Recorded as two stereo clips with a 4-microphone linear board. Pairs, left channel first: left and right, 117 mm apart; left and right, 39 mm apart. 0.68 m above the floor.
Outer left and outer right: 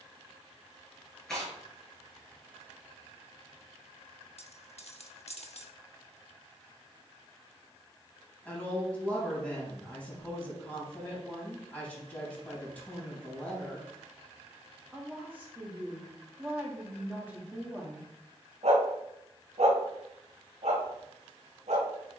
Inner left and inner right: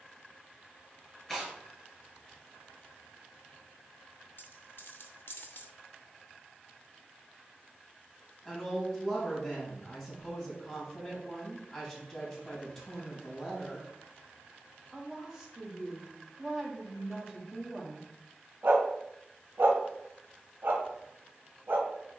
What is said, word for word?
An old lover, then, I suppose a confident one, I should judge by the tone of the letter. Alas for you! Why have you not a boy?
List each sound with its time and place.
1.3 s tearing paper: 5° left (ahead or behind), 3 m
4.4 s a dropped coin: 65° left (ahead or behind), 0.7 m
8.4 s a woman speaking: 15° left (ahead or behind), 4 m
14.9 s a woman speaking: 15° right (ahead or behind), 1.3 m
18.6 s a dog barking: 70° right (ahead or behind), 1.8 m